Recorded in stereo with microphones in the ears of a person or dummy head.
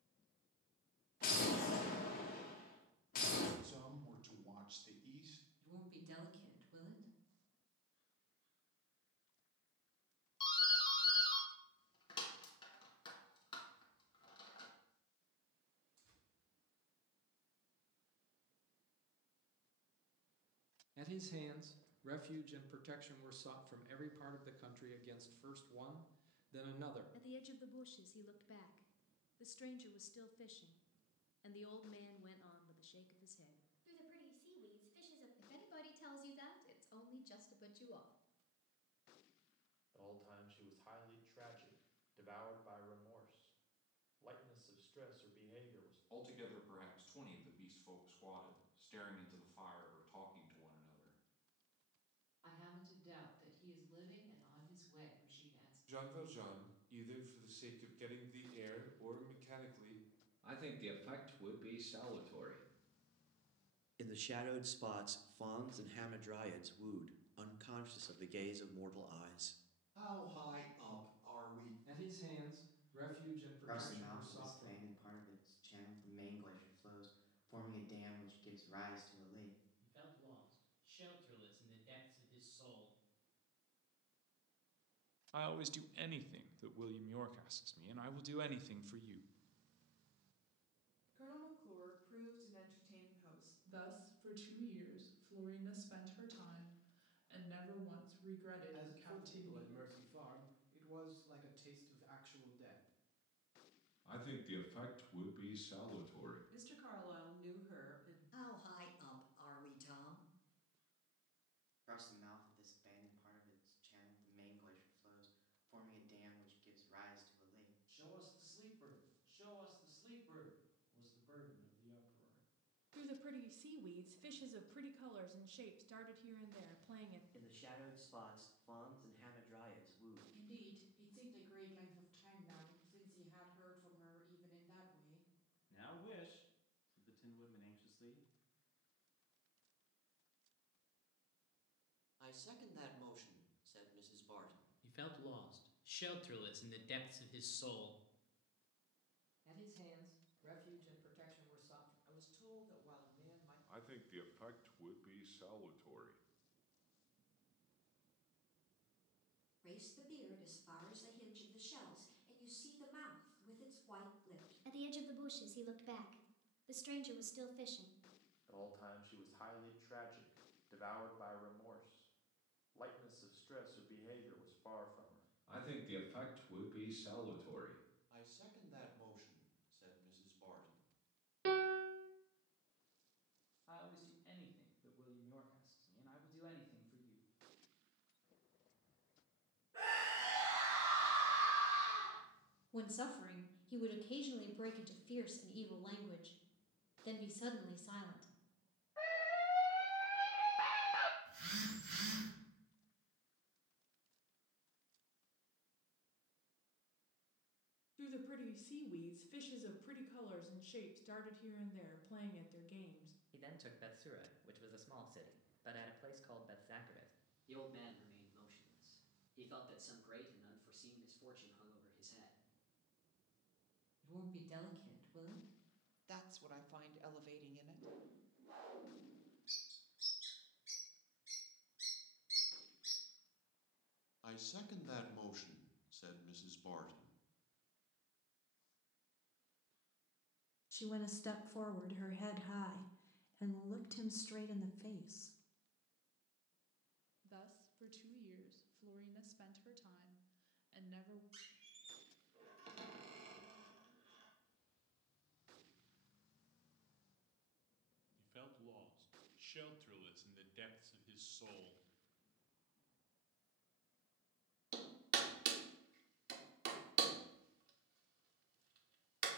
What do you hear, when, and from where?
1.2 s an explosion: 40° left (ahead or behind), 0.9 m
3.6 s a man speaking: 25° right (ahead or behind), 1.7 m
5.6 s a woman speaking: 75° right (ahead or behind), 2 m
10.4 s a doorbell: 25° left (ahead or behind), 0.9 m
16.0 s tearing paper: 80° right, 3 m
21.0 s a man speaking: 50° right (ahead or behind), 0.9 m
27.1 s a woman speaking: 55° left (ahead or behind), 0.6 m
33.9 s a woman speaking: 75° right (ahead or behind), 2.5 m
35.4 s a woman speaking: 40° left (ahead or behind), 0.8 m
39.9 s a man speaking: 5° right (ahead or behind), 1.3 m
46.1 s a man speaking: centre (ahead or behind), 2.5 m
52.4 s a woman speaking: 25° right (ahead or behind), 2.5 m
55.9 s a man speaking: 40° right (ahead or behind), 1.0 m
60.4 s a man speaking: 35° right (ahead or behind), 1.2 m
64.0 s a man speaking: 40° right (ahead or behind), 0.6 m
70.0 s a man speaking: 45° right (ahead or behind), 3 m
71.8 s a man speaking: 85° right, 3.5 m
73.7 s a man speaking: 20° left (ahead or behind), 1.1 m
79.8 s a man speaking: 55° right (ahead or behind), 3.5 m
85.3 s a man speaking: 60° right (ahead or behind), 0.5 m
91.2 s a woman speaking: 40° right (ahead or behind), 2.0 m
93.7 s a woman speaking: 75° right (ahead or behind), 3.5 m
98.7 s a man speaking: 60° right (ahead or behind), 1.4 m
104.0 s a man speaking: 30° left (ahead or behind), 1.4 m
106.5 s a woman speaking: 85° right, 2.5 m
108.3 s a man speaking: 35° left (ahead or behind), 0.8 m
111.9 s a man speaking: 50° right (ahead or behind), 2.0 m
117.9 s a man speaking: 20° right (ahead or behind), 2.5 m
123.0 s a woman speaking: 65° right (ahead or behind), 0.7 m
127.3 s a man speaking: centre (ahead or behind), 1.2 m
130.3 s a woman speaking: centre (ahead or behind), 1.7 m
135.7 s a man speaking: 55° left (ahead or behind), 1.2 m
142.2 s a man speaking: 80° right, 1.4 m
144.8 s a man speaking: 45° left (ahead or behind), 0.7 m
149.4 s a man speaking: 35° right (ahead or behind), 1.5 m
152.1 s a woman speaking: 75° right (ahead or behind), 3.5 m
153.7 s a man speaking: 5° right (ahead or behind), 0.6 m
159.6 s a woman speaking: centre (ahead or behind), 3 m
164.7 s a woman speaking: 65° right (ahead or behind), 1.1 m
168.5 s a man speaking: 15° left (ahead or behind), 1.1 m
175.5 s a man speaking: 10° right (ahead or behind), 1.9 m
178.1 s a man speaking: 45° right (ahead or behind), 1.4 m
181.4 s a piano: 60° right (ahead or behind), 0.7 m
183.7 s a man speaking: 10° left (ahead or behind), 1.1 m
189.7 s a scream: 20° right (ahead or behind), 3 m
192.7 s a woman speaking: 20° left (ahead or behind), 0.9 m
199.0 s a scream: 10° left (ahead or behind), 0.6 m
201.2 s a phone buzzing: 55° right (ahead or behind), 4 m
208.0 s a woman speaking: 40° left (ahead or behind), 0.8 m
213.3 s a man speaking: 25° right (ahead or behind), 1.0 m
217.5 s a man speaking: 50° right (ahead or behind), 1.9 m
224.0 s a woman speaking: 35° right (ahead or behind), 1.5 m
226.1 s a woman speaking: 50° right (ahead or behind), 0.8 m
227.7 s a whoosh: 70° right (ahead or behind), 3.5 m
229.5 s a bird: 15° right (ahead or behind), 1.6 m
234.2 s a man speaking: 80° left, 0.7 m
240.7 s a woman speaking: 15° left (ahead or behind), 0.5 m
247.2 s a woman speaking: 55° right (ahead or behind), 0.9 m
251.3 s a squeak: 30° right (ahead or behind), 0.8 m
258.2 s a man speaking: 50° right (ahead or behind), 0.9 m
264.7 s hammering: 50° right (ahead or behind), 1.3 m